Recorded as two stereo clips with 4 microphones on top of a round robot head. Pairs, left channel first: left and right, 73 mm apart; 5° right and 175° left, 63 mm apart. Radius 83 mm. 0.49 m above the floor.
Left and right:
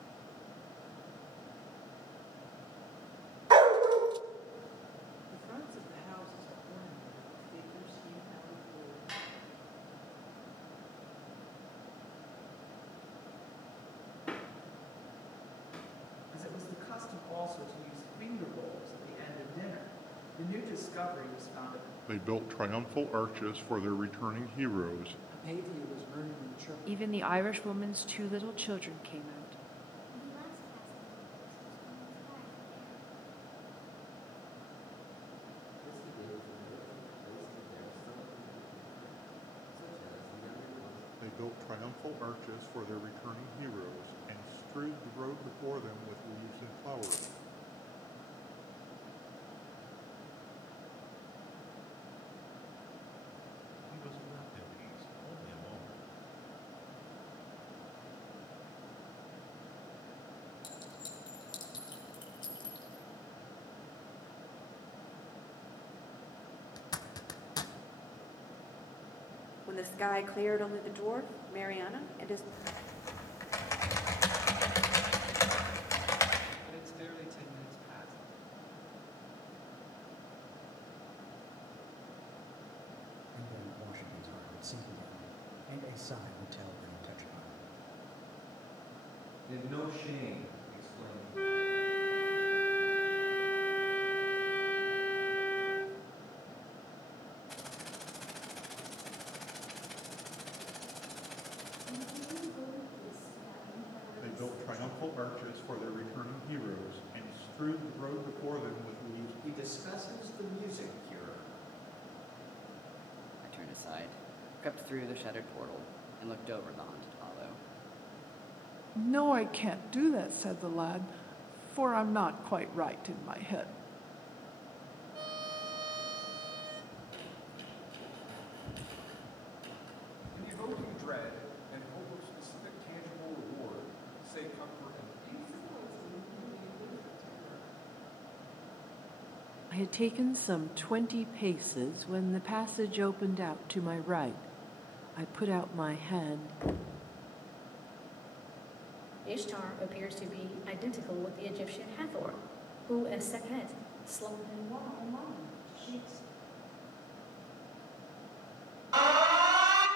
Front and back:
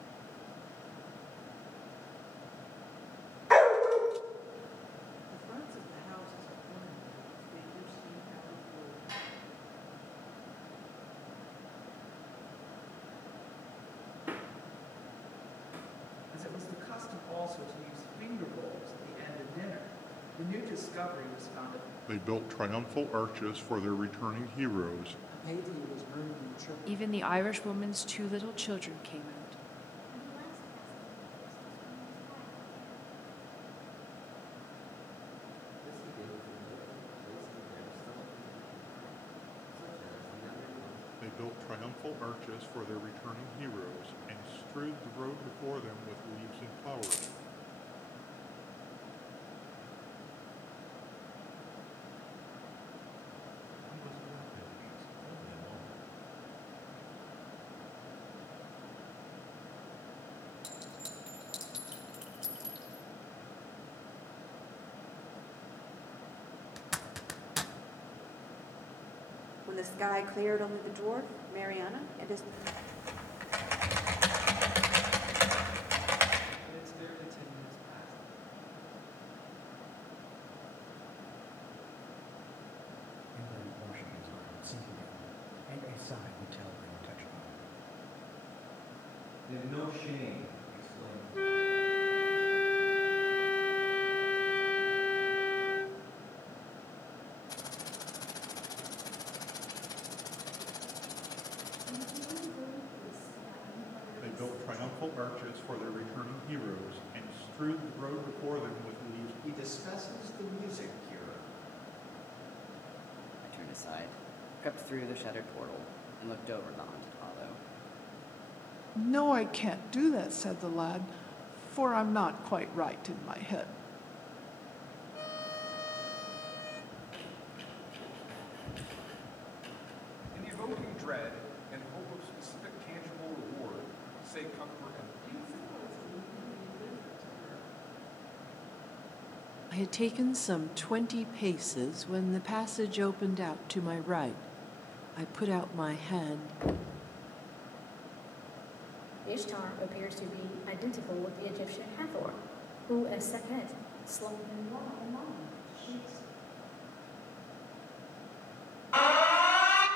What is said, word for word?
As it was the custom also to use finger bowls at the end of dinner, the new discovery was found at the... They built triumphal arches for their returning heroes. Even the Irish woman's two little children came out. They built triumphal arches for their returning heroes and strewed the road before them with leaves and flowers. He was left at peace only a moment. When the sky cleared, only the dwarf, Mariana, and his... It's barely ten minutes past. And then washing his arm simplified, and a sigh would tell when you touch upon it. There's no shame, explain. Built triumphal arches for their returning heroes and strewed the road before them with leaves. He discusses the music here. I turned aside, crept through the shattered portal, and looked over the haunted hollow. No, I can't do that, said the lad, for I'm not quite right in my head. In evoking dread and hope of specific tangible reward, say comfort and peace. I had taken some twenty paces when the passage opened out to my right. I put out my hand. Ishtar appears to be identical with the Egyptian Hathor, who, as Sekhet, slung him along.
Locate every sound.
3.5 s a dog barking: 105° right, 0.6 m
5.3 s a woman speaking: 150° right, 2 m
9.1 s dishes clattering: 170° right, 5 m
14.3 s a man speaking: 155° left, 0.8 m
16.3 s a woman speaking: 135° left, 5.5 m
22.1 s a man speaking: 130° right, 0.7 m
25.3 s a woman speaking: 15° right, 1.7 m
26.9 s a woman speaking: 110° right, 0.7 m
30.1 s a woman speaking: 155° right, 6.5 m
35.8 s a man speaking: 120° left, 5.5 m
41.2 s a man speaking: 95° right, 1.2 m
47.0 s a rattle: 80° left, 1.8 m
53.8 s a man speaking: 165° left, 3 m
60.6 s a clink: 100° left, 3 m
66.8 s a zipper: 85° left, 0.8 m
69.7 s a woman speaking: 145° left, 1.6 m
72.5 s typing on a keyboard: 130° left, 2 m
76.7 s a man speaking: 165° right, 4.5 m
83.3 s a man speaking: 125° right, 2 m
89.5 s a man speaking: 160° right, 6 m
91.3 s a flute: 45° left, 0.7 m
97.5 s typing on a keyboard: straight ahead, 1.0 m
101.9 s a woman speaking: 135° left, 4.5 m
104.2 s a man speaking: 125° left, 4 m
109.4 s a man speaking: 150° right, 7 m
113.4 s a man speaking: 35° right, 1.1 m
119.0 s a woman speaking: 60° right, 0.8 m
125.2 s a violin: 60° right, 0.6 m
126.9 s a squeak: 110° right, 5 m
130.3 s a man speaking: 95° left, 3.5 m
135.2 s a woman speaking: 105° right, 3 m
139.7 s a woman speaking: 105° right, 0.7 m
146.6 s knocking: 45° left, 0.8 m
149.2 s a woman speaking: 5° right, 2.5 m
154.4 s a woman speaking: 165° right, 4.5 m
158.9 s an alarm: 65° right, 2 m